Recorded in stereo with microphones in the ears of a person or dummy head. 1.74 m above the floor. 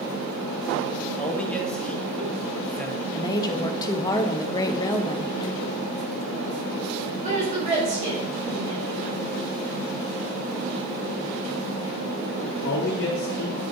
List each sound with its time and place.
1.2 s a man speaking: 10° left (ahead or behind), 1.5 m
3.1 s a woman speaking: 20° left (ahead or behind), 0.9 m
7.2 s a woman speaking: 35° right (ahead or behind), 4 m
12.6 s a man speaking: 55° left (ahead or behind), 1.1 m